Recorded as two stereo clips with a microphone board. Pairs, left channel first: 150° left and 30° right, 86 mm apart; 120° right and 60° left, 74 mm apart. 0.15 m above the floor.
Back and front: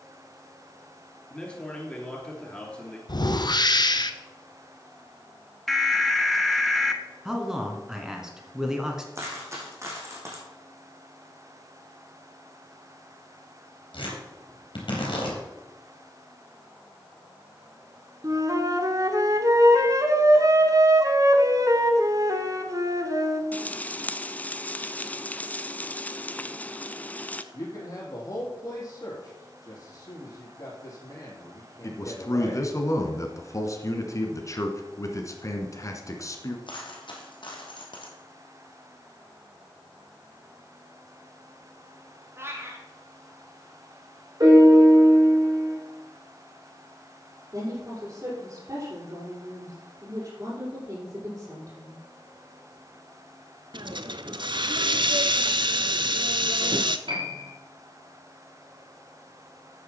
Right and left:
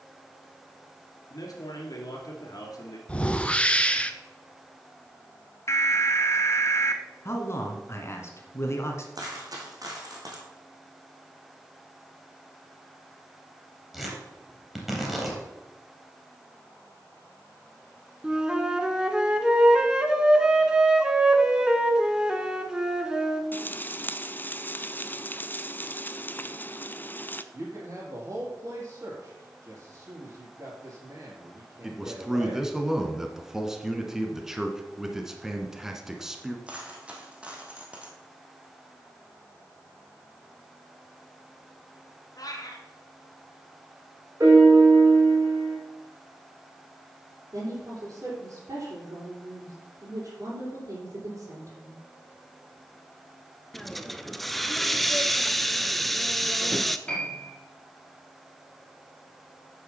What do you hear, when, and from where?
1.3 s a man speaking: 135° right, 2.5 m
3.1 s a whoosh: 170° left, 0.8 m
5.7 s an alarm: 125° right, 1.0 m
7.2 s a man speaking: 110° right, 2 m
9.2 s a dropped coin: 30° left, 3 m
13.9 s tearing paper: 145° left, 4 m
18.2 s a flute: 15° right, 1.1 m
23.5 s frying: 155° right, 0.5 m
27.5 s a man speaking: 105° left, 4.5 m
31.8 s a man speaking: 140° left, 1.7 m
36.7 s a dropped coin: 135° left, 2.5 m
42.4 s a cat meowing: 90° right, 1.8 m
44.4 s a piano: 10° left, 5 m
47.5 s a woman speaking: 20° left, 6 m
53.7 s a hiss: 30° right, 0.6 m
57.1 s a piano: 45° right, 4.5 m